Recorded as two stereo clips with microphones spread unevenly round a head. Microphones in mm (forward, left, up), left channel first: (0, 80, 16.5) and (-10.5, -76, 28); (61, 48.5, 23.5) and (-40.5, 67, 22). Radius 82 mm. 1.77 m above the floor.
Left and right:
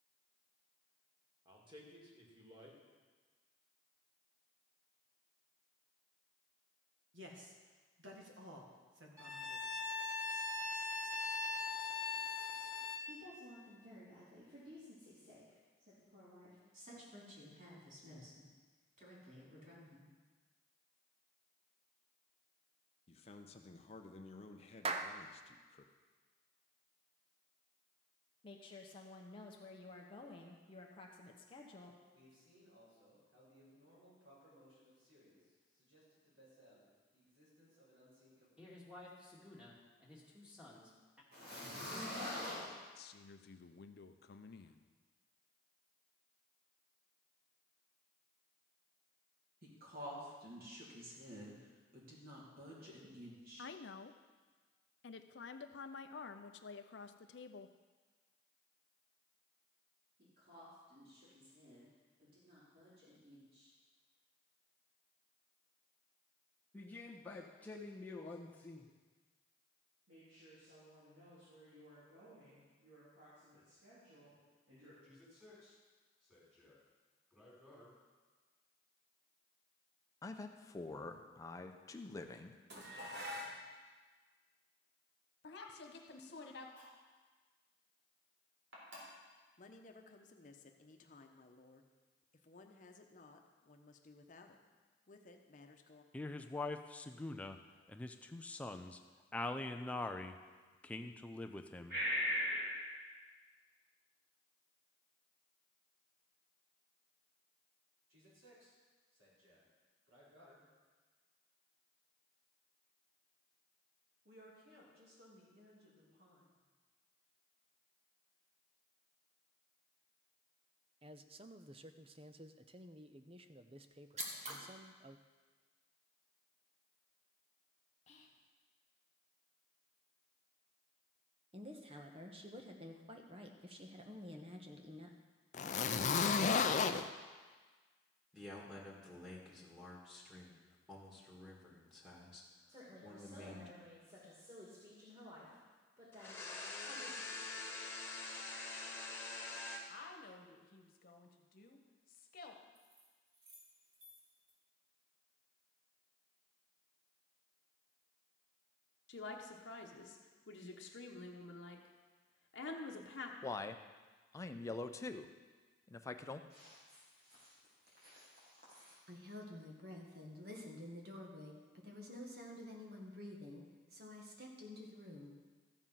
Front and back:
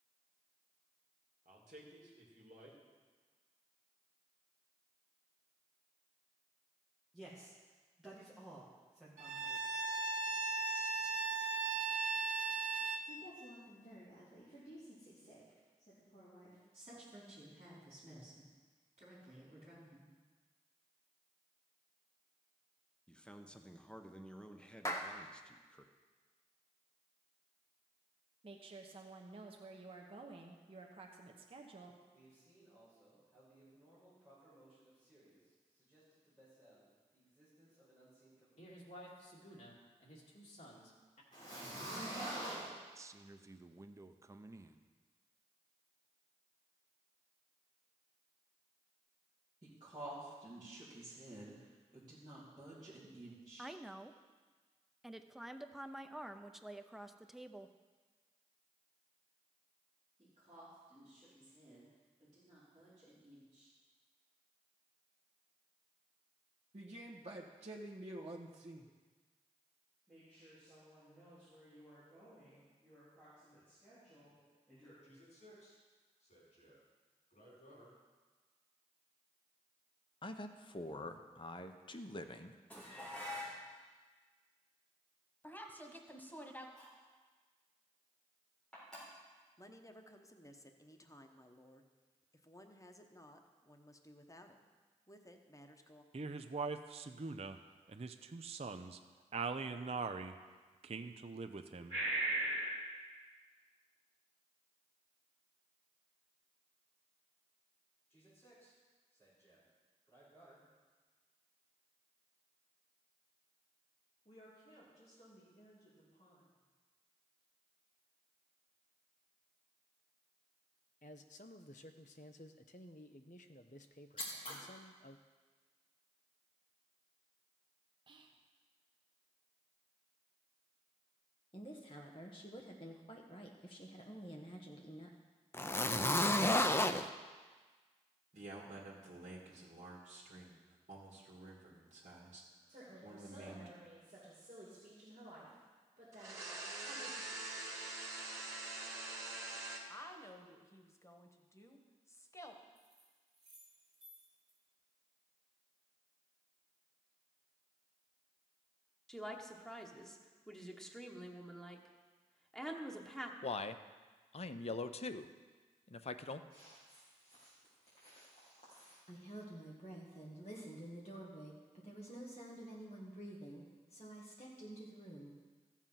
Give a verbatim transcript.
I'll take it if you like. Yes, that is all, said Uncle. He does want them very badly for decency's sake, said the poor wife. Such virtue had this medicine. Directly it would drown him. You found something harder than your own head at last, you cur. Make sure someone knows where you are going, your approximate schedule. We've seen also how the abnormal proper motion of Sirius suggested to Bessel the existence of an unseen component. Here his wife, Saguna, and his two sons. Seen her through the window coming in. He coughed and shook his head, but did not budge an inch. I know. And it climbed upon my arm, which lay across the table. He coughed and shook his head, but did not budge an inch. Begin by telling me one thing. Make sure someone knows where you are going, your approximate schedule. And your she's at six, said Jeff. But I've got her. I've had four, I two living. Perhaps you'll get them sorted out. Money never comes amiss at any time, my lord. If one has it not, one must do without it. With it, matters go on. Here his wife, Saguna, and his two sons, Ali and Nari, came to live with him. She's at six, said Jeff, but I've got her. We are camped just on the edge of the pond. As some of the circumstances attending the ignition of this paper, and some of... In this, however, she would have been quite right if she had only imagined enough. The outlet of the lake is a large stream, almost a river in size. Certainly, her son never made such a silly speech in her life, but that is... I know what he was going to do. Scalp! She liked surprises, which is extremely womanlike. Anne was a pat. Why, I am yellow too. And if I could only... I held my breath and listened in the doorway, but there was no sound of anyone breathing, so I stepped into the room.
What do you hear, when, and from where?
1.4 s a man speaking: 155° right, 2.5 m
7.1 s a man speaking: 100° right, 2 m
9.2 s a violin: 165° right, 2 m
13.1 s a woman speaking: 60° right, 3 m
16.7 s a woman speaking: 135° right, 4.5 m
23.1 s a man speaking: 60° left, 0.7 m
24.9 s a clap: 70° right, 0.5 m
28.4 s a woman speaking: 145° left, 1.0 m
32.1 s a man speaking: 100° right, 6.5 m
38.6 s a man speaking: 10° right, 2.5 m
41.3 s a zipper: 70° right, 6 m
43.0 s a man speaking: 110° left, 0.7 m
49.6 s a woman speaking: 125° right, 2.5 m
53.6 s a woman speaking: 80° left, 0.6 m
60.2 s a woman speaking: 125° right, 4.5 m
66.7 s a man speaking: 170° left, 1.2 m
70.1 s a woman speaking: 105° right, 4 m
75.0 s a man speaking: 10° right, 5 m
80.2 s a man speaking: 15° left, 0.7 m
82.7 s dishes clattering: 90° right, 1.6 m
85.4 s a woman speaking: 60° left, 1.2 m
86.8 s cutlery clinking: 95° right, 3.5 m
89.6 s a woman speaking: 45° left, 1.0 m
96.1 s a man speaking: 170° left, 0.6 m
101.9 s breathing: 115° right, 4.5 m
108.1 s a man speaking: 90° right, 4.5 m
114.2 s a woman speaking: 65° right, 3.5 m
121.0 s a man speaking: 35° right, 0.6 m
124.2 s scissors: 55° right, 1.4 m
128.1 s whispering: 135° left, 0.9 m
131.5 s a woman speaking: 50° right, 1.0 m
135.5 s a zipper: 50° left, 0.5 m
138.3 s a man speaking: 175° right, 1.9 m
142.7 s a woman speaking: 150° right, 2.5 m
146.1 s a blender: 160° left, 1.6 m
149.9 s a woman speaking: 50° left, 1.3 m
152.8 s keys jangling: 130° right, 4.5 m
159.1 s a woman speaking: 75° left, 1.0 m
163.4 s a man speaking: 15° left, 0.6 m
166.5 s footsteps: 70° right, 5.5 m; by 169.0 s 60° right, 4.5 m
169.1 s a woman speaking: 65° right, 1.8 m